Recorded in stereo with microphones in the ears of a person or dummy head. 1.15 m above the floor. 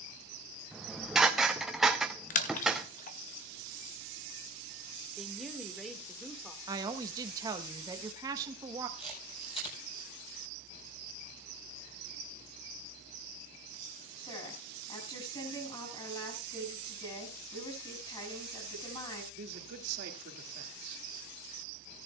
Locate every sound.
0.7 s dishes clattering: centre (ahead or behind), 0.7 m
2.3 s a splash: 40° left (ahead or behind), 0.8 m
5.2 s a woman speaking: centre (ahead or behind), 1.9 m
6.7 s a woman speaking: 20° right (ahead or behind), 1.1 m
9.0 s a camera shutter: 30° left (ahead or behind), 4 m
14.2 s a woman speaking: 25° left (ahead or behind), 6.5 m
19.3 s a man speaking: 60° right (ahead or behind), 2 m